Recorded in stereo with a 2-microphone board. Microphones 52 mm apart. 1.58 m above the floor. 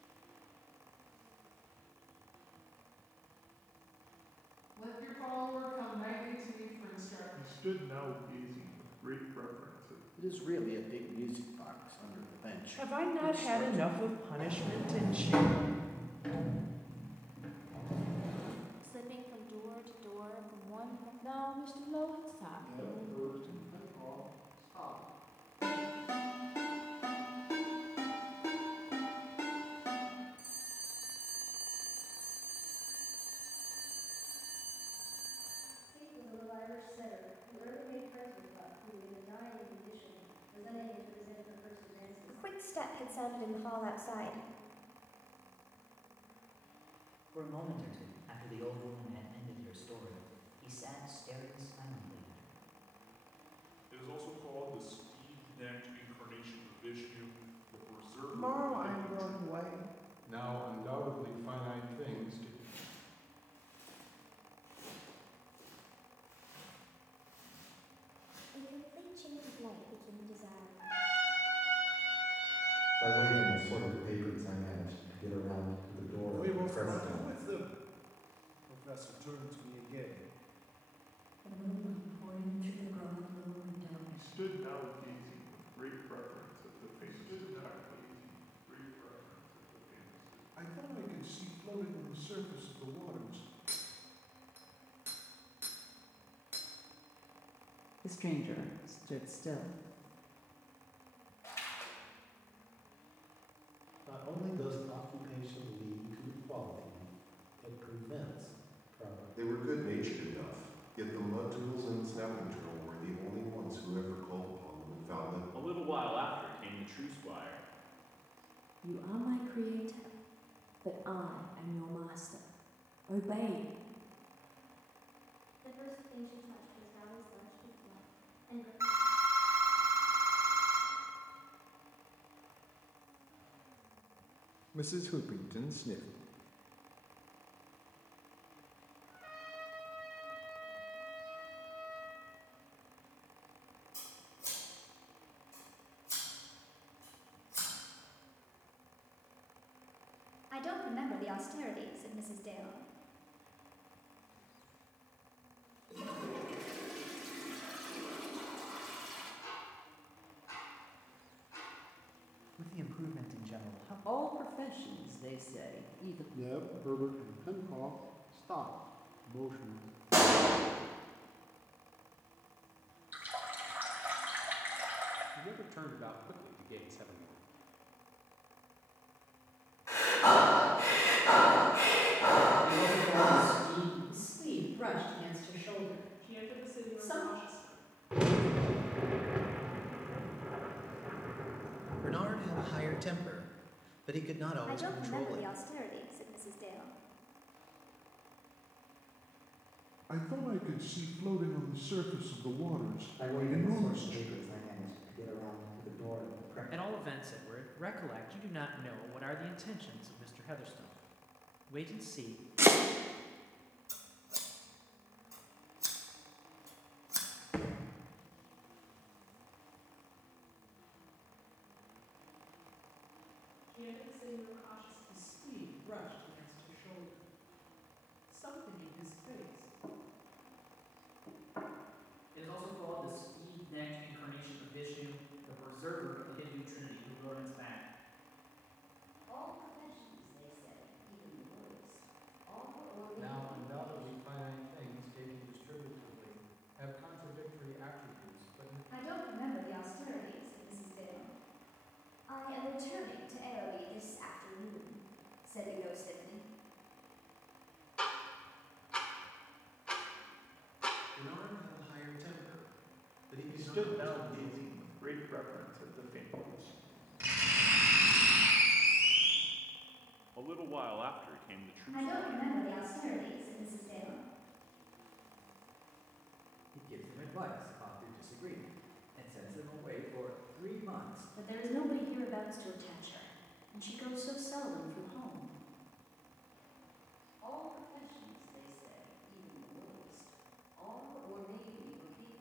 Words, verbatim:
Let your follower come nightly to me for instruction. He stood now gazing with great reverence. It is really a big music box under the bench. Have I not it's had enough of punishment and shame? Slipping from door to door, from one... Now, Mister Lowe, stop. Stop. Step had sounded in the hall outside. For a moment or two, after the old woman had ended her story, he sat staring silently at her. It is also called the Steve-necked incarnation of Vishnu, the preserver. Tomorrow I am going away. Now undoubtedly finite things to A complete change of light became desirable. By waving a sort of vagrant's I managed to get around to the door. We will go with them. The professor turned to me again. The moon pointed to the ground window. He stood now gazing with great reverence at the faces. Stood now gazing with great reverence at the faces. I thought I could see floating on the surface of the waters. The stranger stood still. Not only does occupation lead to equality, it prevents poverty. They were good-natured enough, yet the mud turtles and the snapping turtle were the only ones who ever called upon them and found them. A little while after came the true squire. You are my creator, but I am your master. Obey. The first thing she touched was Valley's lunch with blood, and Missus Hoopington sniffed. I don't remember the austerity, said Missus Dale. With the improvement in general health. All professions, they say, even. Yep, Herbert and Pencroft stopped, motionless. He never turned about quickly to gaze heavenward. Steve brushed against her shoulder. She entered the city cautiously. Bernard had a higher temper, but he could not always control it. I don't remember the austerity, said Missus Dale. I thought I could see floating on the surface of the waters an enormous ship. To get around to the door of the prep. At all events, Edward, recollect you do not know what are the intentions of Mister Heatherstone. Wait and see. She entered the city room cautiously. Steve brushed against her shoulder. Something in his face. It is also called the Steve-necked incarnation of Vishnu, the preserver of the Hindu Trinity, who wrote its back. All professions, they say, even the words. All for now, undoubtedly finite things, taken distributively, have contradictory attributes, but I don't remember the austerity, said Missus Dale. I am returning to Aerie this afternoon, said the ghost Sydney. Bernard had a higher temper, but he, he stood down gazing with great reverence at the fables. A little while after came the truth. I don't remember the austerity, said Missus Dale. He gives them advice about their disagreement and sends them away for three months. But there is nobody hereabouts to attach her, and she goes so seldom from home. All professions, they say, even the lowest, are ordained for people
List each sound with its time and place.
4.8 s a woman speaking: 85° left, 3 m
7.3 s a man speaking: 75° right (ahead or behind), 1.4 m
10.2 s a man speaking: 30° left (ahead or behind), 1.2 m
12.8 s a woman speaking: 20° right (ahead or behind), 1.0 m
14.4 s a sliding door: 20° left (ahead or behind), 1.4 m
18.8 s a woman speaking: 35° right (ahead or behind), 0.9 m
21.2 s a woman speaking: 20° left (ahead or behind), 1.2 m
22.6 s a man speaking: 90° left, 3.5 m
25.6 s a ringtone: 65° left (ahead or behind), 3 m
30.4 s a bell: 40° right (ahead or behind), 1.8 m
35.8 s a woman speaking: 90° left, 3.5 m
42.3 s a woman speaking: 45° left (ahead or behind), 1.0 m
47.3 s a man speaking: 20° right (ahead or behind), 2.5 m
53.9 s a man speaking: 5° left (ahead or behind), 2.5 m
58.3 s a woman speaking: 55° right (ahead or behind), 1.2 m
60.3 s a man speaking: 25° right (ahead or behind), 1.7 m
62.6 s footsteps: 35° left (ahead or behind), 1.9 m; by 69.5 s 70° left (ahead or behind), 5 m
68.5 s a woman speaking: 75° right (ahead or behind), 1.5 m
70.8 s a trumpet: 80° left, 4 m
73.0 s a man speaking: 55° left (ahead or behind), 4.5 m
76.2 s a man speaking: 85° right, 1.6 m
81.4 s a woman speaking: 35° right (ahead or behind), 3 m
84.1 s a man speaking: 55° left (ahead or behind), 1.8 m
87.0 s a man speaking: 45° left (ahead or behind), 4.5 m
90.6 s a man speaking: 60° right (ahead or behind), 2 m
93.7 s a clink: 45° right (ahead or behind), 1.1 m
98.0 s a woman speaking: 80° left, 0.6 m
101.4 s a splash: 60° left (ahead or behind), 1.4 m
104.1 s a man speaking: 10° right (ahead or behind), 2.5 m
109.4 s a man speaking: 65° right (ahead or behind), 2 m
115.5 s a man speaking: 20° right (ahead or behind), 2 m
118.8 s a woman speaking: 65° right (ahead or behind), 1.3 m
125.6 s a woman speaking: 80° left, 4.5 m
128.8 s a phone ringing: 70° right (ahead or behind), 1.2 m
134.7 s a man speaking: 45° left (ahead or behind), 0.6 m
139.1 s a trumpet: 5° right (ahead or behind), 2.5 m
143.9 s scissors: 70° left (ahead or behind), 4.5 m
150.5 s a woman speaking: centre (ahead or behind), 1.6 m
155.9 s a toilet flushing: 5° right (ahead or behind), 1.9 m
159.4 s ticking: 75° left (ahead or behind), 4 m
162.6 s a man speaking: 15° right (ahead or behind), 1.0 m
164.1 s a woman speaking: 45° left (ahead or behind), 0.6 m
166.3 s a man speaking: 20° right (ahead or behind), 0.7 m
170.1 s a gunshot: 70° right (ahead or behind), 1.4 m
173.1 s a running tap: 35° right (ahead or behind), 1.3 m
175.3 s a man speaking: 85° right, 0.9 m
179.9 s breathing: 75° left (ahead or behind), 2 m
182.6 s a man speaking: 65° left (ahead or behind), 3.5 m
184.1 s a woman speaking: 40° left (ahead or behind), 3.5 m
186.2 s a woman speaking: 70° left (ahead or behind), 3 m
188.1 s a crack: 20° right (ahead or behind), 0.8 m
192.0 s a man speaking: 5° right (ahead or behind), 0.8 m
194.7 s a woman speaking: 45° left (ahead or behind), 0.9 m
200.1 s a man speaking: 60° right (ahead or behind), 0.7 m
203.2 s a man speaking: 70° left (ahead or behind), 4.5 m
206.7 s a man speaking: 5° left (ahead or behind), 0.7 m
212.6 s chopping: 50° right (ahead or behind), 0.6 m
213.9 s scissors: 80° right, 0.9 m
217.5 s a thud: 30° left (ahead or behind), 1.0 m
223.7 s a woman speaking: 80° left, 4 m
225.1 s a woman speaking: 50° left (ahead or behind), 2.5 m
229.8 s knocking: 65° left (ahead or behind), 1.5 m
232.3 s a man speaking: 60° left (ahead or behind), 4.5 m
239.3 s a woman speaking: 85° left, 2.5 m
243.2 s a man speaking: 60° right (ahead or behind), 2 m
248.9 s a woman speaking: 60° left (ahead or behind), 4 m
252.3 s a woman speaking: 85° left, 3.5 m
258.0 s ticking: 20° left (ahead or behind), 0.9 m
261.2 s a man speaking: 45° right (ahead or behind), 2.5 m
263.5 s a man speaking: 70° right (ahead or behind), 1.8 m
266.3 s writing: 60° right (ahead or behind), 2 m
270.4 s a man speaking: 35° right (ahead or behind), 0.6 m
271.9 s a woman speaking: 55° left (ahead or behind), 3.5 m
276.7 s a man speaking: 65° right (ahead or behind), 1.3 m
281.4 s a woman speaking: 70° left (ahead or behind), 3 m
287.4 s a woman speaking: 85° left, 4 m